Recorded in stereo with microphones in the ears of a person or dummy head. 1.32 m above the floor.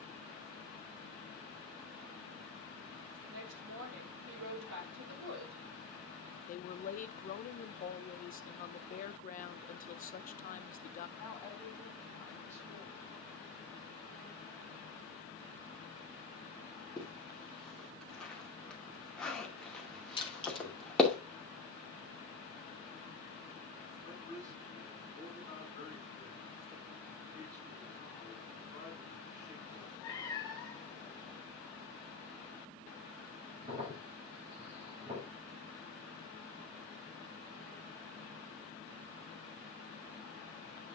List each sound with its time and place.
3.3 s a woman speaking: 70° right (ahead or behind), 3.5 m
6.5 s a woman speaking: 45° left (ahead or behind), 0.5 m
11.2 s a woman speaking: 15° left (ahead or behind), 5 m
17.0 s a zipper: 5° left (ahead or behind), 2 m
20.2 s crushing: 25° left (ahead or behind), 1.4 m
24.0 s a man speaking: 35° left (ahead or behind), 5 m
29.7 s a cat meowing: 20° left (ahead or behind), 0.9 m
33.6 s a crack: 30° right (ahead or behind), 5 m